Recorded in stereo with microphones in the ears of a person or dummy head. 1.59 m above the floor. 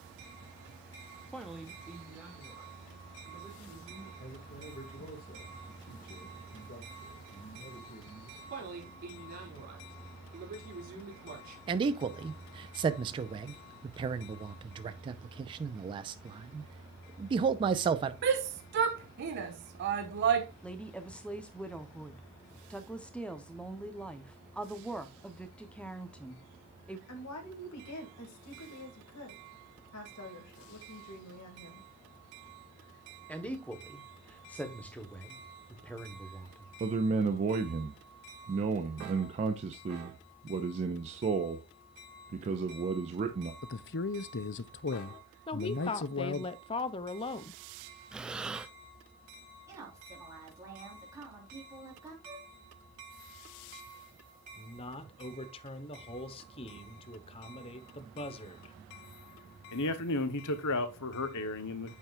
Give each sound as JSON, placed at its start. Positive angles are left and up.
{"t": 1.3, "sound": "a man speaking", "side_deg": 5, "distance_m": 0.7}
{"t": 4.2, "sound": "a man speaking", "side_deg": 45, "distance_m": 2.0}
{"t": 8.5, "sound": "a man speaking", "side_deg": -45, "distance_m": 5.0}
{"t": 11.7, "sound": "a man speaking", "side_deg": -25, "distance_m": 0.7}
{"t": 18.2, "sound": "a shout", "side_deg": -50, "distance_m": 1.3}
{"t": 20.6, "sound": "a woman speaking", "side_deg": 5, "distance_m": 0.8}
{"t": 27.1, "sound": "a woman speaking", "side_deg": 75, "distance_m": 2.0}
{"t": 33.3, "sound": "a man speaking", "side_deg": 5, "distance_m": 1.1}
{"t": 36.8, "sound": "a man speaking", "side_deg": -35, "distance_m": 0.8}
{"t": 43.6, "sound": "a man speaking", "side_deg": 55, "distance_m": 0.5}
{"t": 45.5, "sound": "a woman speaking", "side_deg": 25, "distance_m": 0.5}
{"t": 48.1, "sound": "breathing", "side_deg": -5, "distance_m": 0.5}
{"t": 49.7, "sound": "a woman speaking", "side_deg": -20, "distance_m": 4.0}
{"t": 52.2, "sound": "a flute", "side_deg": -10, "distance_m": 2.5}
{"t": 54.6, "sound": "a man speaking", "side_deg": 30, "distance_m": 1.1}
{"t": 59.7, "sound": "a man speaking", "side_deg": 70, "distance_m": 1.0}